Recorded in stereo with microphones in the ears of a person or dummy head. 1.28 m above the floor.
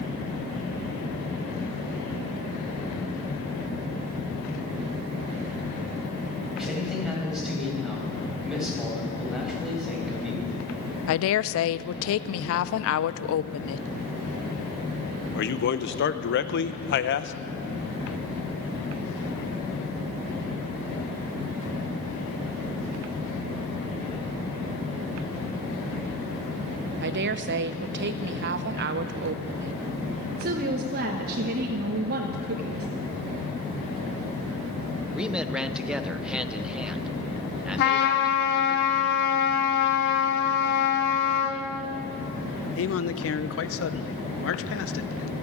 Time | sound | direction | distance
6.5 | a man speaking | 5° right (ahead or behind) | 5.5 m
11.1 | a woman speaking | 75° left (ahead or behind) | 0.5 m
15.3 | a man speaking | 60° left (ahead or behind) | 0.8 m
27.0 | a woman speaking | 55° right (ahead or behind) | 0.7 m
30.4 | a woman speaking | 55° right (ahead or behind) | 1.1 m
35.1 | a man speaking | 10° right (ahead or behind) | 0.9 m
37.8 | a trumpet | 60° left (ahead or behind) | 1.5 m
42.8 | a man speaking | 65° left (ahead or behind) | 0.8 m